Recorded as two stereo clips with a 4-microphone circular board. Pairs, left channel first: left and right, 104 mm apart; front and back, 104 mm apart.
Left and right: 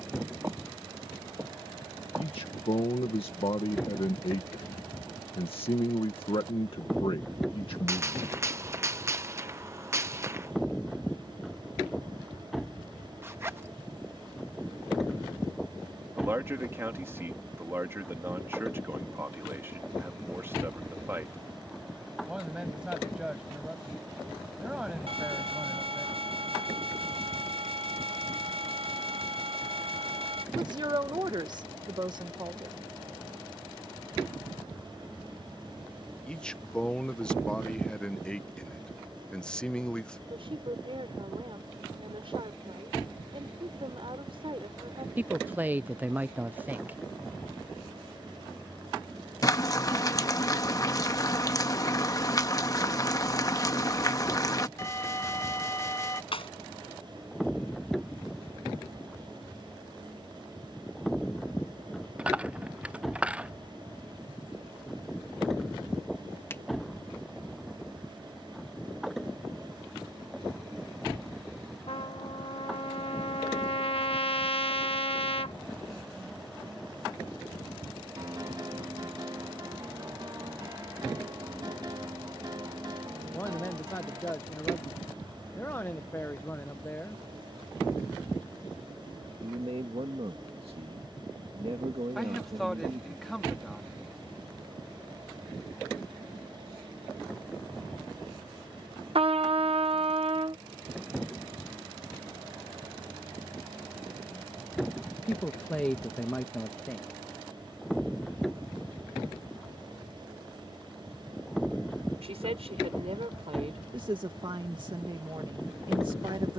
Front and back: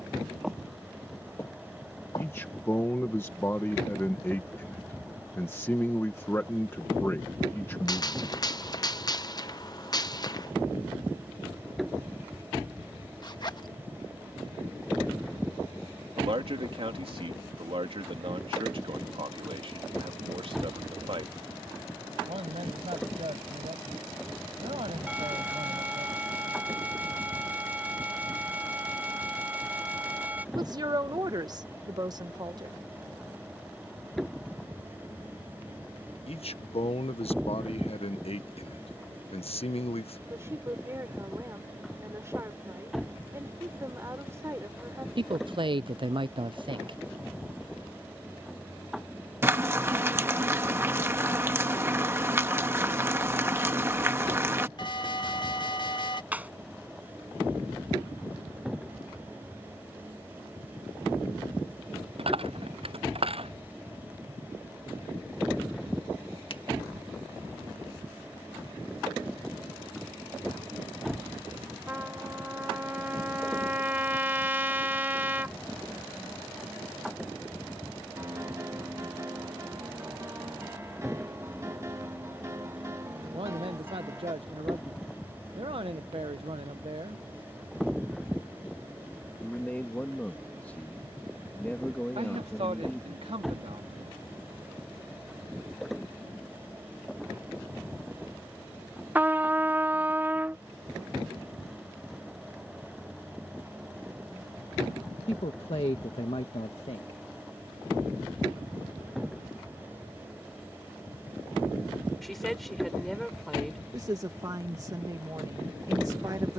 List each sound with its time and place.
0.4 s footsteps: 100° right; by 2.3 s 25° right
2.2 s a man speaking: 65° left
7.9 s a gunshot: 35° right
13.2 s a zipper: 30° right
16.2 s a man speaking: 155° right
22.2 s a man speaking: 170° right
25.1 s an alarm: 105° right
30.6 s a woman speaking: 130° right
36.3 s a man speaking: 10° left
40.3 s a woman speaking: 115° right
45.2 s a man speaking: 160° right
49.4 s frying: 125° left
54.8 s an alarm: 35° left
56.3 s breaking glass: 105° left
62.2 s a dropped coin: 165° right
66.5 s a finger snap: 25° left
71.9 s a trumpet: 110° left
78.2 s a piano: 125° right
83.3 s a man speaking: 155° left
89.4 s a man speaking: 75° right
92.2 s a man speaking: straight behind
99.2 s a trumpet: 110° right
105.3 s a man speaking: 15° left
112.2 s a woman speaking: 90° right
113.9 s a woman speaking: 130° right